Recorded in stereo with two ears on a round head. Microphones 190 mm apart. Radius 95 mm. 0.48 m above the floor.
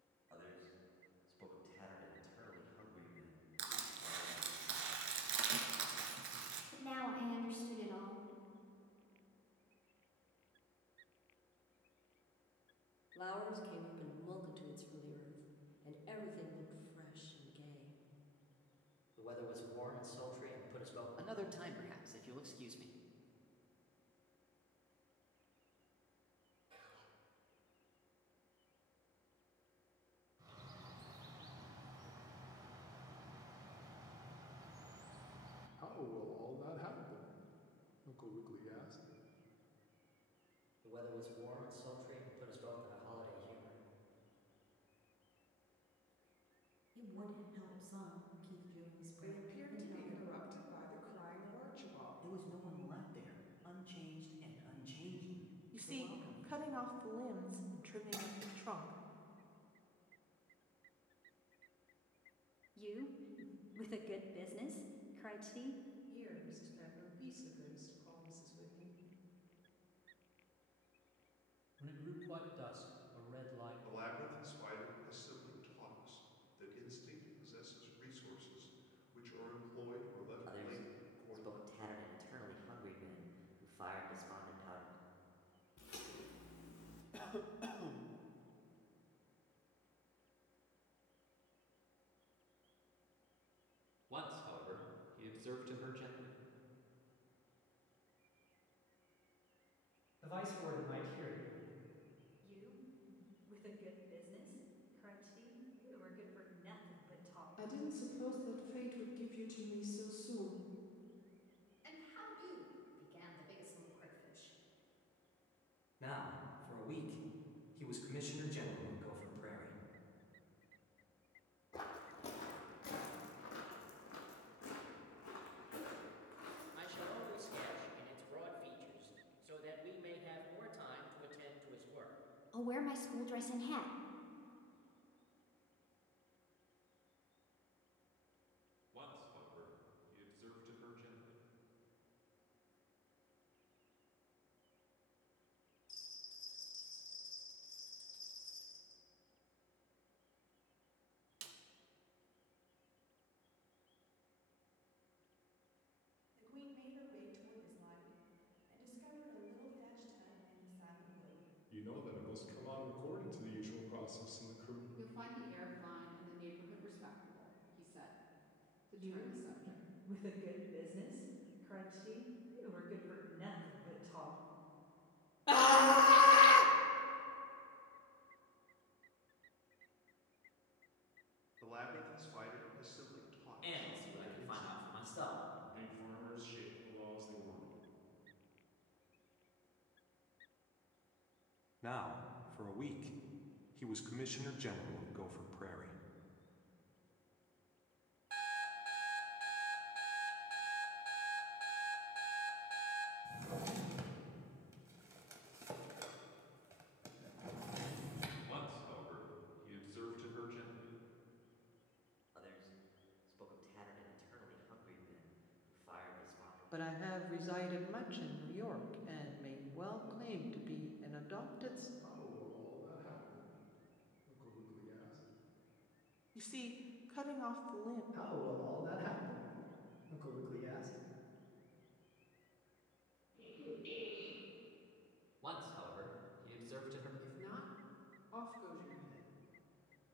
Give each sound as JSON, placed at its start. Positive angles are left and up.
{"t": 0.3, "sound": "a man speaking", "side_deg": -15, "distance_m": 2.5}
{"t": 3.6, "sound": "crushing", "side_deg": -60, "distance_m": 1.1}
{"t": 6.7, "sound": "a woman speaking", "side_deg": 10, "distance_m": 1.5}
{"t": 13.2, "sound": "a woman speaking", "side_deg": 25, "distance_m": 1.0}
{"t": 19.2, "sound": "a man speaking", "side_deg": 35, "distance_m": 1.6}
{"t": 21.2, "sound": "a man speaking", "side_deg": -5, "distance_m": 0.7}
{"t": 26.7, "sound": "whispering", "side_deg": -25, "distance_m": 0.8}
{"t": 30.4, "sound": "a bird", "side_deg": -15, "distance_m": 0.6}
{"t": 35.8, "sound": "a man speaking", "side_deg": 20, "distance_m": 0.9}
{"t": 40.8, "sound": "a man speaking", "side_deg": -25, "distance_m": 1.9}
{"t": 47.0, "sound": "a woman speaking", "side_deg": -65, "distance_m": 2.5}
{"t": 49.2, "sound": "a woman speaking", "side_deg": 45, "distance_m": 1.6}
{"t": 52.2, "sound": "a man speaking", "side_deg": 10, "distance_m": 1.1}
{"t": 55.7, "sound": "a woman speaking", "side_deg": -5, "distance_m": 0.7}
{"t": 58.1, "sound": "crumpling", "side_deg": -65, "distance_m": 2.5}
{"t": 62.8, "sound": "a woman speaking", "side_deg": 5, "distance_m": 0.7}
{"t": 66.1, "sound": "a woman speaking", "side_deg": 20, "distance_m": 1.8}
{"t": 71.8, "sound": "a man speaking", "side_deg": -15, "distance_m": 1.7}
{"t": 73.8, "sound": "a man speaking", "side_deg": 55, "distance_m": 2.0}
{"t": 80.5, "sound": "a man speaking", "side_deg": -20, "distance_m": 0.8}
{"t": 85.8, "sound": "footsteps", "side_deg": 70, "distance_m": 2.5}
{"t": 87.1, "sound": "a cough", "side_deg": 5, "distance_m": 0.7}
{"t": 94.1, "sound": "a man speaking", "side_deg": -35, "distance_m": 1.3}
{"t": 100.2, "sound": "a man speaking", "side_deg": 20, "distance_m": 3.0}
{"t": 102.4, "sound": "a woman speaking", "side_deg": -5, "distance_m": 2.0}
{"t": 107.6, "sound": "a woman speaking", "side_deg": 40, "distance_m": 0.9}
{"t": 111.8, "sound": "a woman speaking", "side_deg": 10, "distance_m": 3.0}
{"t": 116.0, "sound": "a man speaking", "side_deg": 45, "distance_m": 2.0}
{"t": 121.7, "sound": "footsteps", "side_deg": 20, "distance_m": 1.3}
{"t": 126.7, "sound": "a man speaking", "side_deg": -50, "distance_m": 1.2}
{"t": 132.5, "sound": "a woman speaking", "side_deg": 20, "distance_m": 0.7}
{"t": 138.9, "sound": "a man speaking", "side_deg": -50, "distance_m": 1.8}
{"t": 145.9, "sound": "a bell", "side_deg": 20, "distance_m": 1.0}
{"t": 151.4, "sound": "a snare drum", "side_deg": -70, "distance_m": 0.8}
{"t": 156.3, "sound": "a woman speaking", "side_deg": -45, "distance_m": 2.5}
{"t": 161.7, "sound": "a man speaking", "side_deg": 35, "distance_m": 1.7}
{"t": 165.0, "sound": "a woman speaking", "side_deg": -25, "distance_m": 1.1}
{"t": 169.0, "sound": "a woman speaking", "side_deg": -5, "distance_m": 1.2}
{"t": 175.5, "sound": "a scream", "side_deg": 25, "distance_m": 0.9}
{"t": 181.6, "sound": "a man speaking", "side_deg": -5, "distance_m": 1.1}
{"t": 183.6, "sound": "a man speaking", "side_deg": 55, "distance_m": 1.9}
{"t": 185.6, "sound": "a man speaking", "side_deg": -65, "distance_m": 2.0}
{"t": 191.8, "sound": "a man speaking", "side_deg": 5, "distance_m": 0.7}
{"t": 198.3, "sound": "an alarm clock", "side_deg": -45, "distance_m": 0.9}
{"t": 203.2, "sound": "a drawer", "side_deg": -15, "distance_m": 0.8}
{"t": 208.5, "sound": "a man speaking", "side_deg": 50, "distance_m": 2.5}
{"t": 212.3, "sound": "a man speaking", "side_deg": -5, "distance_m": 1.7}
{"t": 216.7, "sound": "a woman speaking", "side_deg": 10, "distance_m": 0.9}
{"t": 222.0, "sound": "a man speaking", "side_deg": 25, "distance_m": 2.0}
{"t": 226.3, "sound": "a woman speaking", "side_deg": 5, "distance_m": 0.7}
{"t": 228.1, "sound": "a man speaking", "side_deg": 40, "distance_m": 2.5}
{"t": 233.3, "sound": "a squeak", "side_deg": 55, "distance_m": 3.5}
{"t": 235.4, "sound": "a man speaking", "side_deg": -20, "distance_m": 1.6}
{"t": 237.2, "sound": "a woman speaking", "side_deg": 20, "distance_m": 1.5}